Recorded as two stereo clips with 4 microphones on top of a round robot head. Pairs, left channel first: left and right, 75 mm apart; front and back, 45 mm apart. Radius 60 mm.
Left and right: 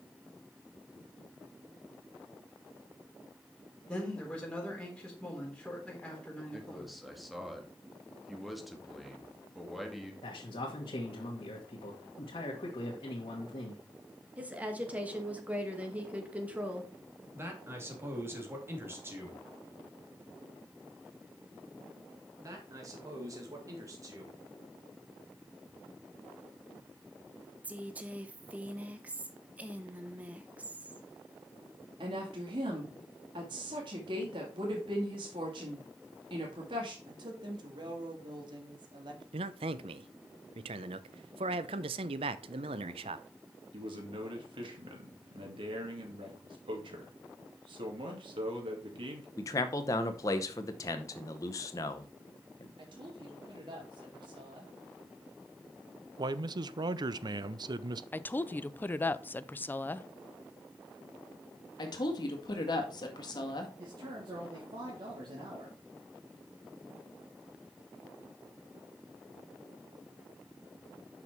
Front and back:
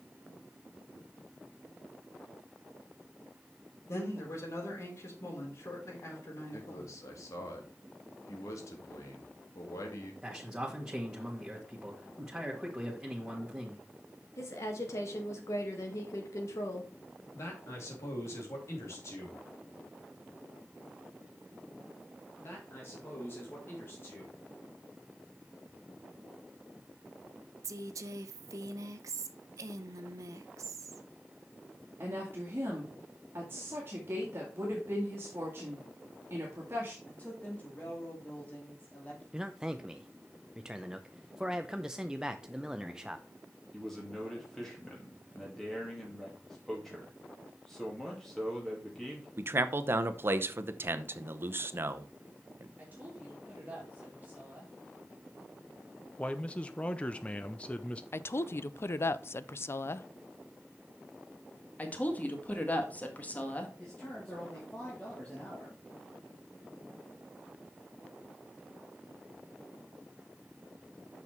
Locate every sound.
3.9 s a man speaking: 10° left, 3.5 m
6.5 s a man speaking: straight ahead, 1.9 m
10.2 s a man speaking: 110° left, 1.7 m
14.4 s a woman speaking: 20° right, 1.9 m
17.3 s a man speaking: 30° right, 2.5 m
22.4 s a man speaking: 45° right, 1.9 m
27.6 s a woman speaking: 165° right, 0.8 m
32.0 s a woman speaking: 125° right, 2 m
37.1 s a woman speaking: 65° right, 2 m
39.3 s a man speaking: 95° right, 0.5 m
43.7 s a man speaking: 80° right, 2.5 m
49.4 s a man speaking: 145° left, 0.8 m
52.8 s a woman speaking: 115° right, 3 m
56.2 s a man speaking: 65° right, 0.6 m
58.1 s a woman speaking: 25° left, 0.6 m
61.8 s a woman speaking: 60° left, 1.9 m
63.8 s a man speaking: 65° right, 2 m